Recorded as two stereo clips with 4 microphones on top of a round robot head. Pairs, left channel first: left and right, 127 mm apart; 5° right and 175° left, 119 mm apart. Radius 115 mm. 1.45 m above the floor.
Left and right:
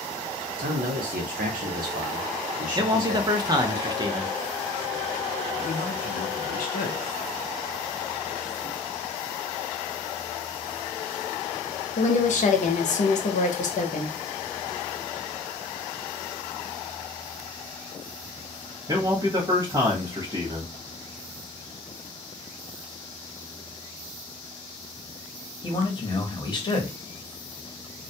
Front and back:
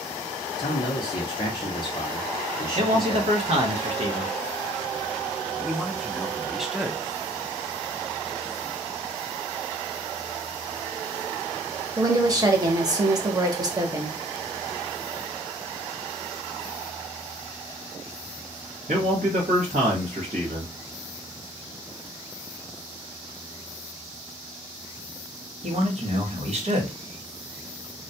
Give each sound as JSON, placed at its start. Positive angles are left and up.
{"t": 0.6, "sound": "a man speaking", "azimuth_deg": -65, "distance_m": 0.6}
{"t": 2.8, "sound": "a man speaking", "azimuth_deg": -150, "distance_m": 0.6}
{"t": 5.7, "sound": "a man speaking", "azimuth_deg": 85, "distance_m": 0.6}
{"t": 12.0, "sound": "a woman speaking", "azimuth_deg": 110, "distance_m": 0.8}
{"t": 18.9, "sound": "a man speaking", "azimuth_deg": -150, "distance_m": 1.0}
{"t": 25.6, "sound": "a man speaking", "azimuth_deg": 145, "distance_m": 1.0}